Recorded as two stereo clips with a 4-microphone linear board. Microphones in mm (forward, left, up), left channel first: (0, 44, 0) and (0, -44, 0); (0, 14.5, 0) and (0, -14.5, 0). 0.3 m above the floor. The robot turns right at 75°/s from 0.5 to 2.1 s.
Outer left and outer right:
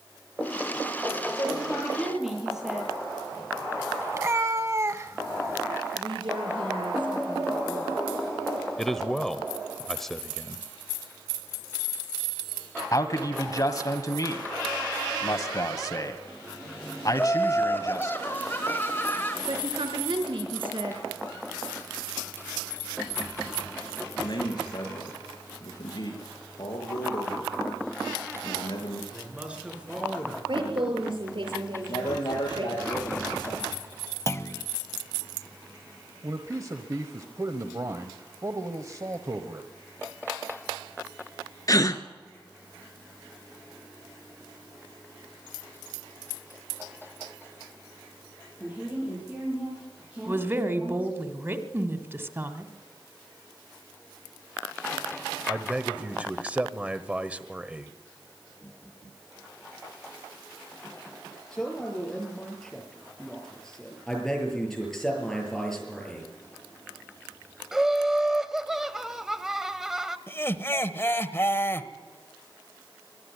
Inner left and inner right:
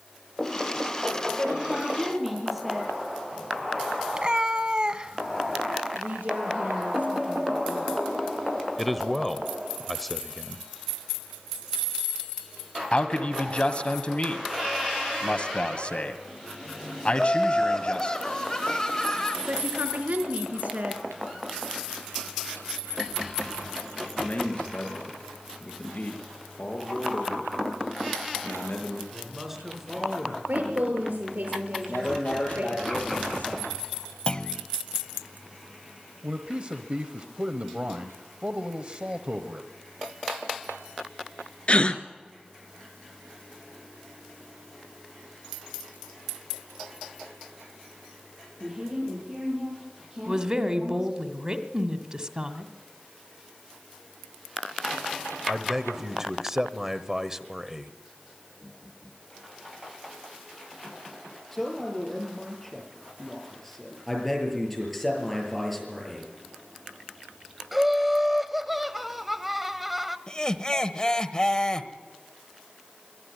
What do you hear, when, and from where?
1.4 s a woman speaking: 130° left, 8.5 m; by 2.9 s 175° right, 8.5 m
4.1 s a cat meowing: 35° right (ahead or behind), 1.0 m
5.9 s a woman speaking: 70° right (ahead or behind), 7.5 m
8.8 s a man speaking: 5° left (ahead or behind), 0.9 m
12.9 s a man speaking: 45° left (ahead or behind), 1.6 m
17.1 s laughter: 25° left (ahead or behind), 1.6 m
19.5 s a woman speaking: 70° right (ahead or behind), 4 m
24.2 s a man speaking: 55° left (ahead or behind), 5.5 m
29.1 s a man speaking: 10° right (ahead or behind), 4.5 m
30.5 s a woman speaking: 75° right (ahead or behind), 7 m
31.9 s a man speaking: 55° left (ahead or behind), 8 m
34.3 s a clunk: 35° left (ahead or behind), 0.6 m
36.2 s a man speaking: 40° right (ahead or behind), 1.1 m
41.7 s a gasp: 45° left (ahead or behind), 1.1 m
48.6 s a woman speaking: 20° right (ahead or behind), 7.5 m
50.3 s a woman speaking: 30° right (ahead or behind), 1.8 m
55.5 s a man speaking: 15° right (ahead or behind), 1.2 m
61.5 s a man speaking: 10° left (ahead or behind), 6 m
64.1 s a man speaking: 5° left (ahead or behind), 7 m
67.7 s laughter: 5° right (ahead or behind), 1.2 m
70.3 s laughter: 25° left (ahead or behind), 1.1 m